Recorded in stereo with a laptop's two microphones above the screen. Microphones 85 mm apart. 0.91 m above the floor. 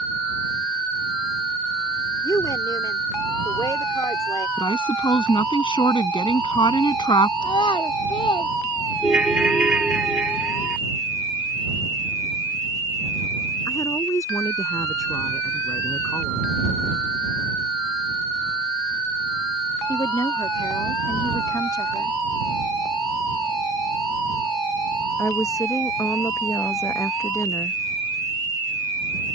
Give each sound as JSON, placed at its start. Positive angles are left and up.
{"t": 2.2, "sound": "a woman speaking", "side_deg": 45}
{"t": 4.6, "sound": "a woman speaking", "side_deg": 60}
{"t": 7.4, "sound": "a child speaking", "side_deg": 70}
{"t": 9.0, "sound": "a ringtone", "side_deg": -10}
{"t": 13.7, "sound": "a woman speaking", "side_deg": 40}
{"t": 19.9, "sound": "a woman speaking", "side_deg": 50}
{"t": 25.2, "sound": "a woman speaking", "side_deg": 35}